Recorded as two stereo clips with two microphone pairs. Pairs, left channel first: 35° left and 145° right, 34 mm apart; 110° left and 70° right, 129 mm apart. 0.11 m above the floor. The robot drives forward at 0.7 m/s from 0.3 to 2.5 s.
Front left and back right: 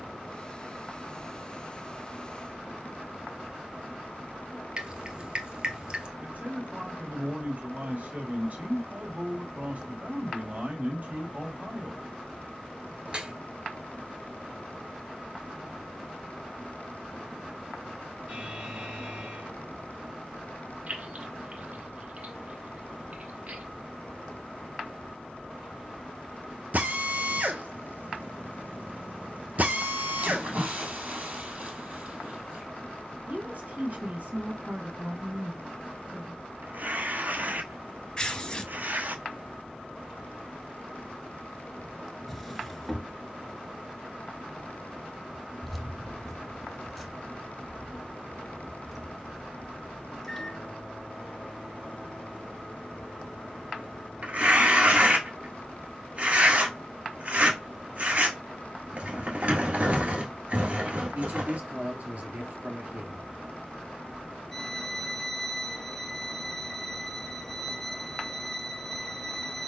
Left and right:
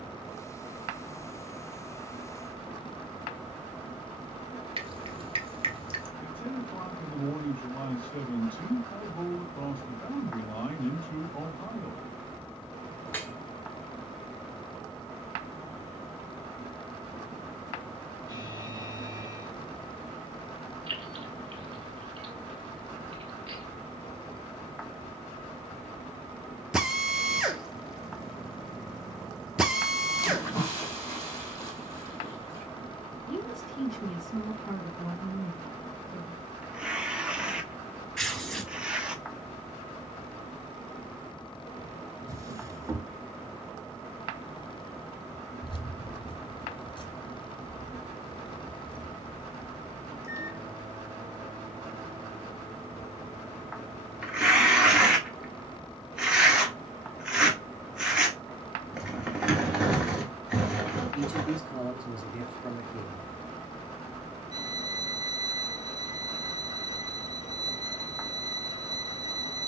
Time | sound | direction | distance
4.8 | dripping | 90° right | 1.0 m
6.2 | a man speaking | straight behind | 2.5 m
13.1 | dripping | 175° left | 1.2 m
18.3 | a buzzer | 120° right | 2 m
20.9 | keys jangling | 105° right | 1.6 m
26.7 | a drill | 155° right | 1.0 m
30.2 | a splash | 170° left | 2.5 m
33.3 | a woman speaking | 165° right | 2 m
36.6 | tearing paper | 150° right | 0.8 m
38.2 | tearing paper | 20° left | 0.9 m
42.3 | a drawer | 50° right | 0.8 m
45.6 | keys jangling | 125° left | 1.1 m
50.2 | a microwave | 40° right | 0.9 m
54.2 | tearing paper | 155° right | 1.5 m
61.1 | a man speaking | 150° right | 1.6 m
64.5 | a violin | 40° right | 0.6 m